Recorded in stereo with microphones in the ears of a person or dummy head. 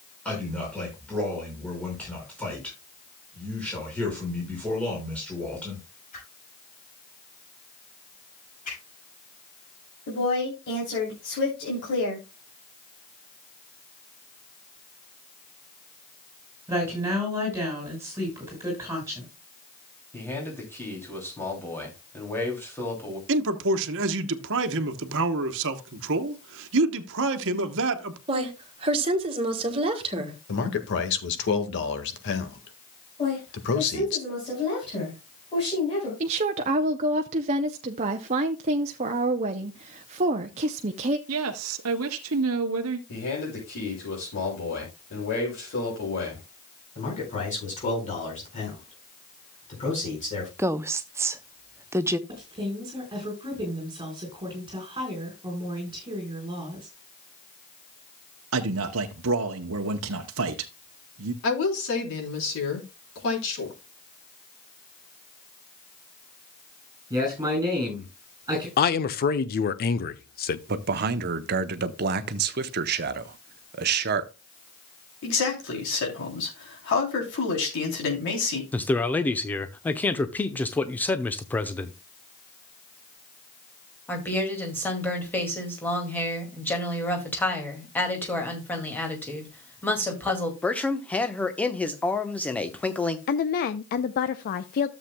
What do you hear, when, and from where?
0.2 s a man speaking: 10° left (ahead or behind), 5.5 m
6.1 s a whoosh: 45° left (ahead or behind), 6.5 m
10.1 s a woman speaking: 60° left (ahead or behind), 3 m
16.7 s a woman speaking: 15° right (ahead or behind), 6 m
20.1 s a man speaking: 15° left (ahead or behind), 3 m
23.3 s a man speaking: 70° right (ahead or behind), 1.1 m
28.3 s a woman speaking: 30° right (ahead or behind), 1.6 m
30.5 s a man speaking: 65° left (ahead or behind), 1.7 m
33.2 s a woman speaking: 30° left (ahead or behind), 5 m
36.2 s a woman speaking: 35° right (ahead or behind), 0.6 m
41.3 s a woman speaking: 80° right, 0.8 m
43.1 s a man speaking: 65° left (ahead or behind), 5.5 m
47.0 s a man speaking: 40° left (ahead or behind), 4.5 m
50.6 s a woman speaking: 10° right (ahead or behind), 0.6 m
52.3 s a woman speaking: 25° right (ahead or behind), 4.5 m
58.5 s a man speaking: 75° right (ahead or behind), 0.8 m
61.4 s a woman speaking: 75° left (ahead or behind), 4 m
67.1 s a man speaking: 15° right (ahead or behind), 7 m
68.8 s a man speaking: 50° left (ahead or behind), 0.7 m
70.7 s a man speaking: 50° right (ahead or behind), 0.8 m
75.2 s a man speaking: 65° left (ahead or behind), 3.5 m
78.7 s a man speaking: 15° left (ahead or behind), 0.7 m
84.1 s a woman speaking: 10° left (ahead or behind), 2 m
90.6 s a man speaking: 10° left (ahead or behind), 1.0 m
93.3 s a woman speaking: 50° left (ahead or behind), 0.6 m